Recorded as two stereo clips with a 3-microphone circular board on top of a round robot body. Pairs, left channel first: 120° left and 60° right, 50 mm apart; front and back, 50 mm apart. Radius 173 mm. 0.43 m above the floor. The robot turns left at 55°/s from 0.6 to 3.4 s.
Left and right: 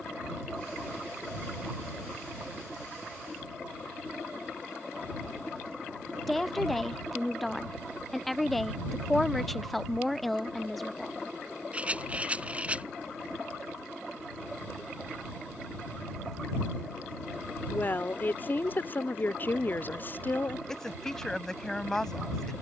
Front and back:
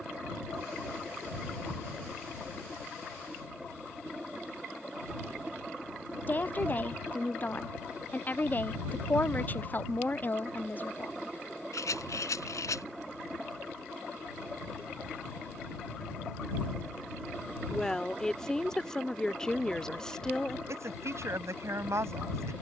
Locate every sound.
6.3 s a woman speaking: 35° left
11.7 s a rattle: 5° left
17.7 s a woman speaking: 75° left
20.7 s a woman speaking: 160° right